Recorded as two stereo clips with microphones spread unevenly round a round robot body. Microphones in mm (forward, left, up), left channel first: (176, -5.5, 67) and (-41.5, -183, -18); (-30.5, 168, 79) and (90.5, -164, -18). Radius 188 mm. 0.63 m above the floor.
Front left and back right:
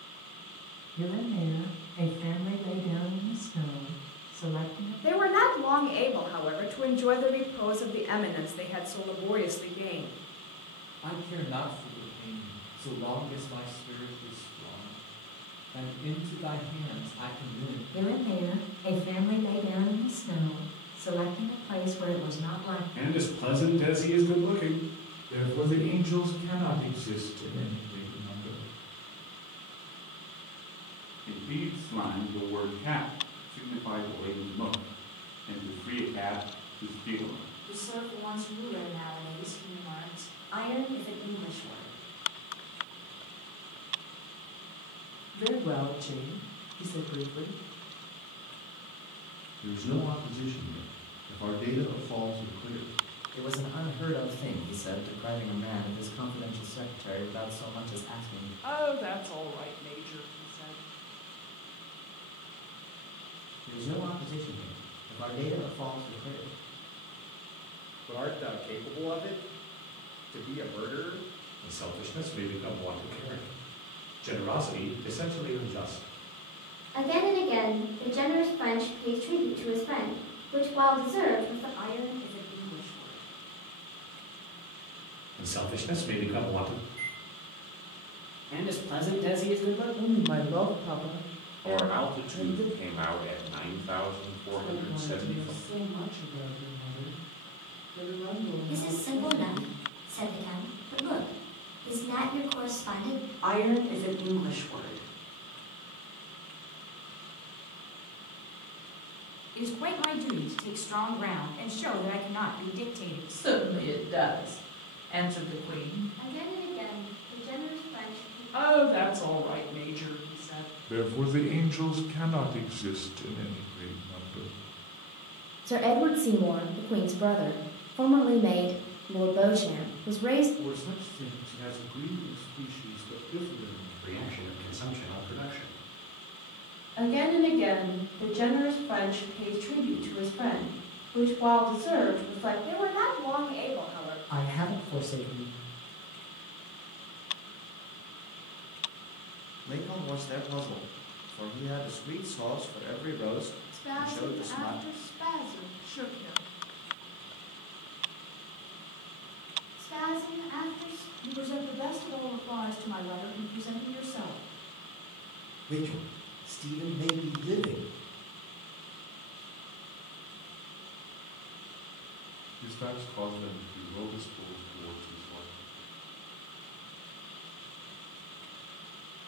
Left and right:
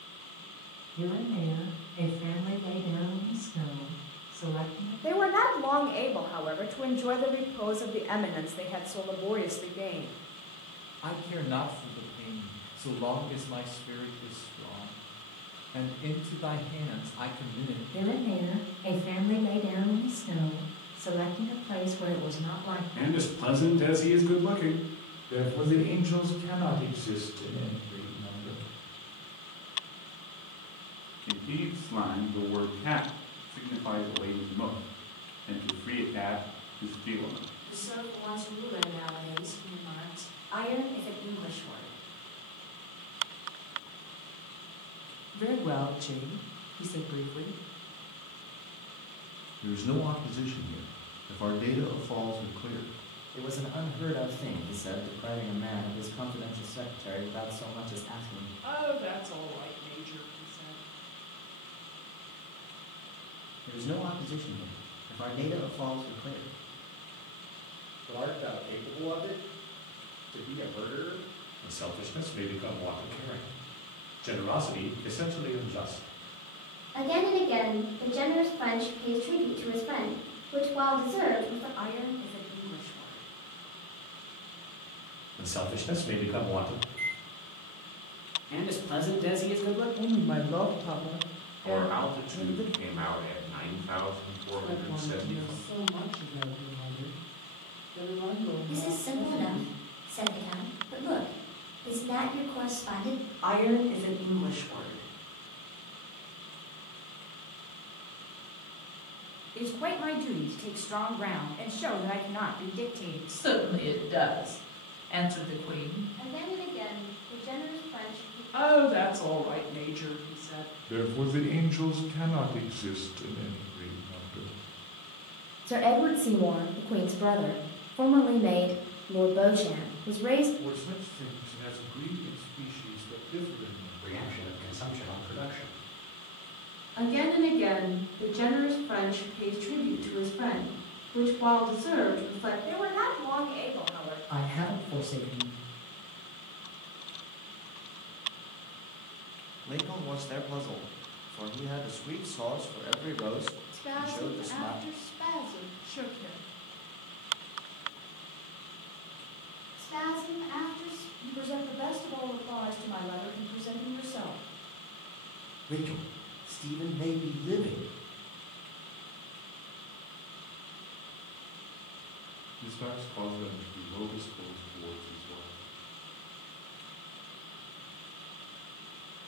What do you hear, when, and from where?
1.0 s a woman speaking: 60° left, 1.6 m
5.0 s a woman speaking: 5° left, 0.6 m
11.0 s a man speaking: 115° left, 0.5 m
17.9 s a woman speaking: 30° left, 0.9 m
22.9 s a man speaking: 90° left, 0.9 m
25.3 s a man speaking: 155° left, 2 m
31.3 s a man speaking: 110° left, 0.7 m
37.7 s a woman speaking: 155° left, 1.5 m
40.5 s a woman speaking: 150° left, 1.6 m
45.3 s a woman speaking: 75° left, 0.7 m
49.6 s a man speaking: 100° left, 0.6 m
53.3 s a man speaking: 15° left, 0.8 m
58.6 s a woman speaking: 65° right, 0.6 m
63.7 s a man speaking: 135° left, 0.7 m
68.1 s a man speaking: 70° right, 0.7 m
71.6 s a man speaking: 175° right, 1.1 m
76.9 s a woman speaking: 135° right, 1.7 m
81.8 s a woman speaking: 75° left, 0.8 m
85.4 s a man speaking: 155° right, 1.0 m
86.9 s a microwave: 135° right, 2 m
88.5 s a man speaking: 170° left, 1.0 m
90.0 s a woman speaking: 130° right, 0.6 m
91.6 s a man speaking: 85° right, 0.9 m
94.5 s a woman speaking: 155° right, 1.7 m
98.7 s a woman speaking: 135° right, 2 m
103.4 s a woman speaking: 140° right, 2 m
109.5 s a woman speaking: 15° left, 0.9 m
113.3 s a woman speaking: 145° left, 1.4 m
116.2 s a woman speaking: 135° left, 1.6 m
118.5 s a woman speaking: 70° left, 1.0 m
120.9 s a man speaking: 110° right, 0.6 m
125.7 s a woman speaking: 120° right, 0.7 m
130.6 s a man speaking: 50° right, 1.6 m
134.0 s a man speaking: 160° right, 1.9 m
137.0 s a woman speaking: 60° left, 1.4 m
142.7 s a woman speaking: 80° right, 1.2 m
144.3 s a man speaking: 15° left, 1.2 m
149.7 s a man speaking: 10° right, 0.7 m
153.7 s a woman speaking: 40° left, 0.5 m
159.8 s a woman speaking: 175° left, 1.6 m
161.2 s a woman speaking: 25° left, 1.2 m
165.7 s a man speaking: 145° right, 0.6 m
172.6 s a man speaking: 25° left, 0.7 m